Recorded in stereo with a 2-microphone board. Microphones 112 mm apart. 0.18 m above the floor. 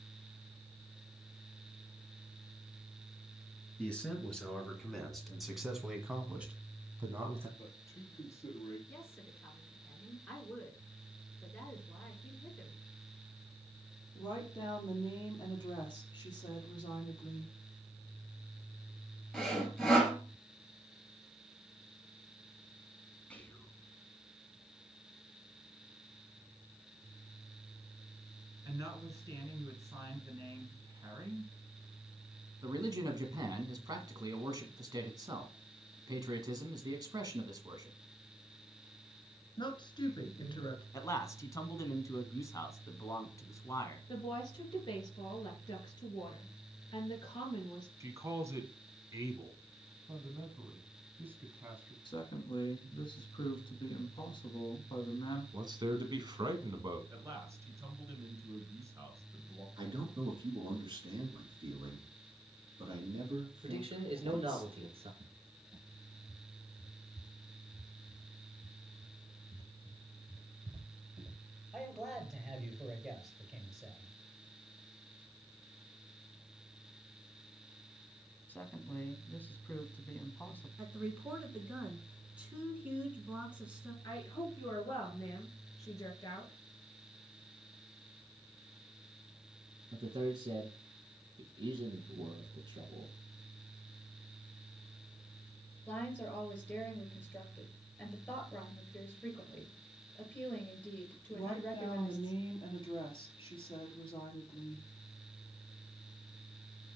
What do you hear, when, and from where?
3.8 s a man speaking: 10° left (ahead or behind), 2.5 m; by 7.5 s 20° right (ahead or behind), 1.7 m
7.6 s a man speaking: 30° left (ahead or behind), 3.5 m
8.9 s a woman speaking: 20° left (ahead or behind), 3 m
14.2 s a woman speaking: 40° left (ahead or behind), 4.5 m
19.3 s sawing: 5° left (ahead or behind), 3 m
23.3 s whispering: 10° left (ahead or behind), 1.8 m
28.6 s a woman speaking: 30° right (ahead or behind), 2.5 m
32.6 s a man speaking: 35° right (ahead or behind), 1.6 m
39.6 s a woman speaking: 45° left (ahead or behind), 1.9 m
40.9 s a man speaking: 30° left (ahead or behind), 1.3 m
44.1 s a woman speaking: 40° left (ahead or behind), 3 m
48.0 s a man speaking: 30° right (ahead or behind), 1.3 m
50.1 s a man speaking: 15° right (ahead or behind), 1.8 m
52.0 s a man speaking: 45° left (ahead or behind), 2.0 m
55.5 s a man speaking: 40° right (ahead or behind), 1.4 m
57.1 s a man speaking: 30° right (ahead or behind), 2.5 m
59.8 s a man speaking: 45° right (ahead or behind), 2 m
63.6 s a man speaking: 55° right (ahead or behind), 2 m
65.2 s a cupboard door: 45° right (ahead or behind), 1.6 m
71.7 s a man speaking: 5° right (ahead or behind), 2.5 m
78.5 s a man speaking: 20° left (ahead or behind), 1.0 m
80.8 s a woman speaking: 10° right (ahead or behind), 1.9 m
84.0 s a woman speaking: 35° left (ahead or behind), 3 m
89.9 s a man speaking: 40° right (ahead or behind), 1.5 m
95.9 s a woman speaking: 15° left (ahead or behind), 3.5 m
101.3 s a woman speaking: 50° left (ahead or behind), 3 m